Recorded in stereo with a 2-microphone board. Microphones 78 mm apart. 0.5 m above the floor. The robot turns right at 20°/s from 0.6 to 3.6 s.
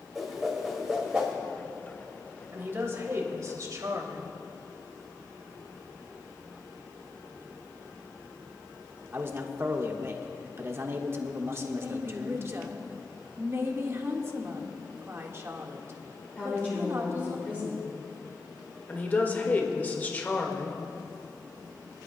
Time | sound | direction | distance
0.1 | a whoosh | centre (ahead or behind) | 3 m
2.5 | a woman speaking | 30° right (ahead or behind) | 2.5 m
9.1 | a man speaking | 35° right (ahead or behind) | 1.1 m
11.5 | a woman speaking | 35° right (ahead or behind) | 1.3 m
16.4 | a woman speaking | 20° left (ahead or behind) | 3.5 m
18.9 | a woman speaking | 25° left (ahead or behind) | 1.5 m